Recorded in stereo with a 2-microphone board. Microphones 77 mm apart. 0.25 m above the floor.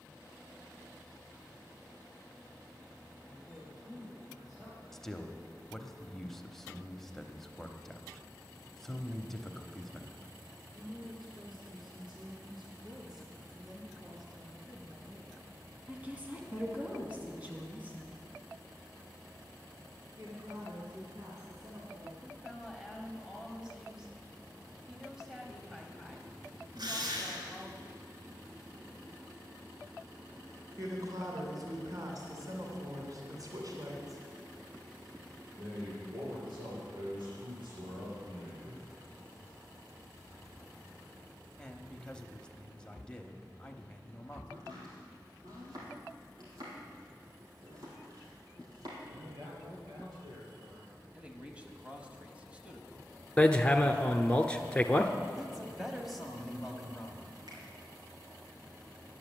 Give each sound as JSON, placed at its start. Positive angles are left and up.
{"t": 3.3, "sound": "a man speaking", "side_deg": 5, "distance_m": 4.5}
{"t": 4.9, "sound": "a man speaking", "side_deg": 5, "distance_m": 0.9}
{"t": 10.7, "sound": "a woman speaking", "side_deg": -70, "distance_m": 4.0}
{"t": 12.8, "sound": "a woman speaking", "side_deg": -65, "distance_m": 4.5}
{"t": 15.9, "sound": "a woman speaking", "side_deg": -20, "distance_m": 2.5}
{"t": 20.2, "sound": "a woman speaking", "side_deg": -55, "distance_m": 2.5}
{"t": 22.2, "sound": "a woman speaking", "side_deg": -5, "distance_m": 1.3}
{"t": 26.8, "sound": "a drill", "side_deg": -70, "distance_m": 2.5}
{"t": 30.8, "sound": "a woman speaking", "side_deg": -50, "distance_m": 2.5}
{"t": 35.5, "sound": "a man speaking", "side_deg": -75, "distance_m": 6.5}
{"t": 41.6, "sound": "a man speaking", "side_deg": 10, "distance_m": 0.9}
{"t": 44.5, "sound": "chopping", "side_deg": -50, "distance_m": 4.0}
{"t": 49.0, "sound": "a man speaking", "side_deg": -60, "distance_m": 4.5}
{"t": 51.1, "sound": "a man speaking", "side_deg": -15, "distance_m": 1.4}
{"t": 53.4, "sound": "hammering", "side_deg": 15, "distance_m": 0.8}
{"t": 55.4, "sound": "a man speaking", "side_deg": -5, "distance_m": 1.7}
{"t": 57.5, "sound": "a finger snap", "side_deg": -55, "distance_m": 3.0}